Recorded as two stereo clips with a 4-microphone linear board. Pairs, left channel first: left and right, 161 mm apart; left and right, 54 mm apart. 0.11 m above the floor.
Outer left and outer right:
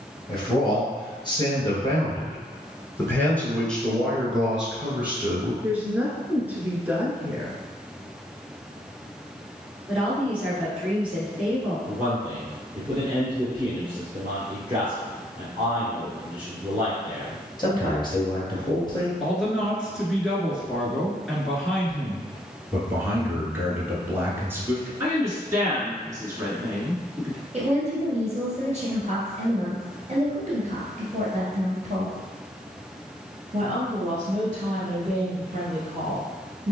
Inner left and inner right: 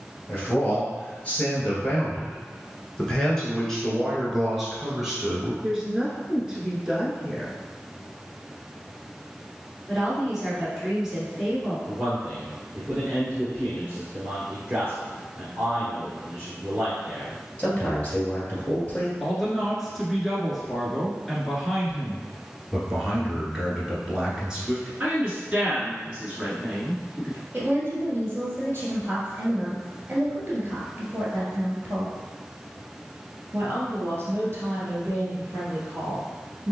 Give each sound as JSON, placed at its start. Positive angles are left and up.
{"t": 0.3, "sound": "a man speaking", "side_deg": 30, "distance_m": 1.9}
{"t": 5.6, "sound": "a woman speaking", "side_deg": -10, "distance_m": 1.2}
{"t": 9.9, "sound": "a woman speaking", "side_deg": -5, "distance_m": 1.5}
{"t": 11.9, "sound": "a man speaking", "side_deg": -30, "distance_m": 1.7}
{"t": 17.6, "sound": "a man speaking", "side_deg": 25, "distance_m": 1.9}
{"t": 19.2, "sound": "a man speaking", "side_deg": 0, "distance_m": 1.3}
{"t": 22.7, "sound": "a man speaking", "side_deg": -15, "distance_m": 1.3}
{"t": 25.0, "sound": "a woman speaking", "side_deg": -20, "distance_m": 1.2}
{"t": 27.5, "sound": "a woman speaking", "side_deg": -45, "distance_m": 1.8}
{"t": 33.5, "sound": "a woman speaking", "side_deg": -45, "distance_m": 2.0}